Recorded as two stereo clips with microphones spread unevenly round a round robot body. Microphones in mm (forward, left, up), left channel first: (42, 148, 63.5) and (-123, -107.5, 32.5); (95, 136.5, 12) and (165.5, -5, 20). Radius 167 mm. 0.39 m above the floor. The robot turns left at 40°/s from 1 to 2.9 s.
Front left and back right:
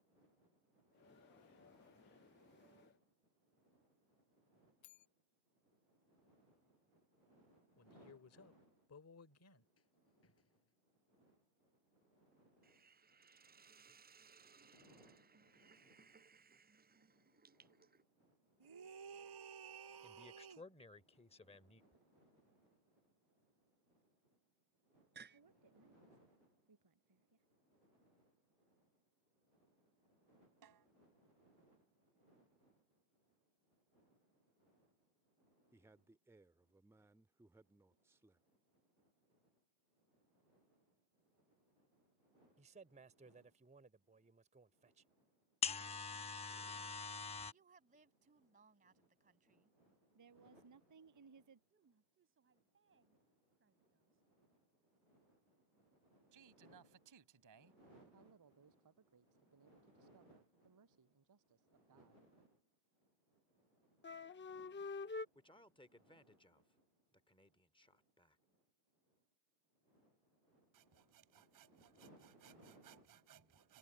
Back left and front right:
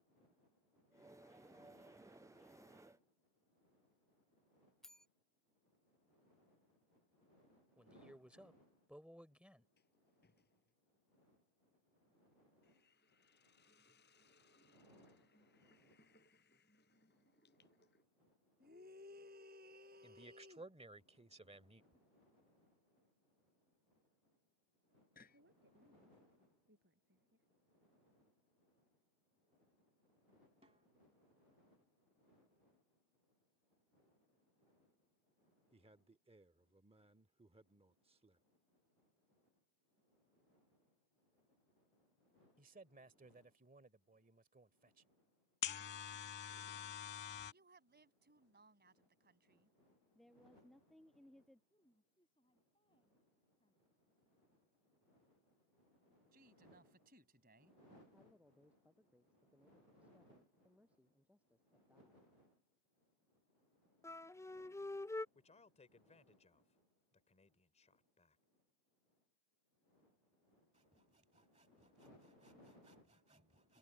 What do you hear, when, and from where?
4.8 s a bell: 30° left
7.8 s a man speaking: 20° left
9.8 s a rattle: 105° left
12.6 s a hiss: 175° left
18.6 s a scream: 120° right
20.0 s a man speaking: 15° right
21.9 s knocking: straight behind
25.3 s a woman speaking: 90° right
30.6 s a snare drum: 135° right
35.7 s a man speaking: 55° right
42.6 s a man speaking: 65° right
45.6 s a buzzer: 125° left
47.5 s a woman speaking: 55° right
50.1 s a woman speaking: 155° right
51.7 s a woman speaking: 170° right
56.3 s a man speaking: 110° right
58.1 s a man speaking: 150° right
64.0 s a flute: 70° left
65.3 s a man speaking: 130° left
70.7 s sawing: 130° right